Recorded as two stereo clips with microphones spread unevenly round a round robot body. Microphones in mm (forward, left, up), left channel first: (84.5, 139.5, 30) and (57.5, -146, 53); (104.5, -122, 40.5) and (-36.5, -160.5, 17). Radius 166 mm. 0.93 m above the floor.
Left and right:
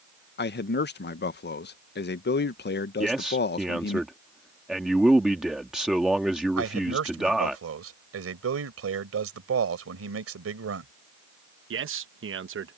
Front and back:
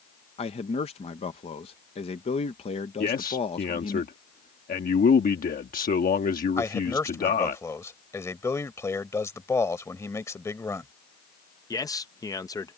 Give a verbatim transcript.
I had nursed my buffaloes, as a billiard player does yes, the balls. Yes, he answered, he... and you will be dead so long as you refuse to die. I had nursed my buffaloes, as a billiard player does the balls when he makes a big run. Yes, he answered,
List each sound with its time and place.
0.4 s a man speaking: 60° left
3.0 s a man speaking: 5° right
6.6 s a man speaking: 55° right
11.7 s a man speaking: 55° right